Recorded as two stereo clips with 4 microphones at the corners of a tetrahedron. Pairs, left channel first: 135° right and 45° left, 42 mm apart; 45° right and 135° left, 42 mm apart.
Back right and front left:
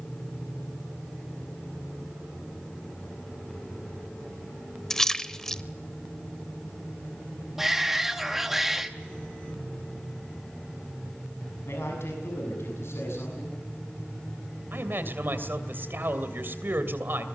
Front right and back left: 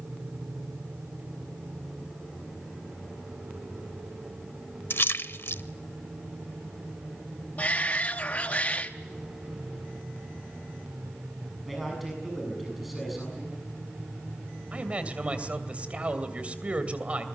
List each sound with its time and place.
4.9 s a splash: 55° right, 0.6 m
7.6 s a shout: 30° right, 0.7 m
11.7 s a man speaking: 135° right, 7 m
14.7 s a man speaking: 80° left, 2.5 m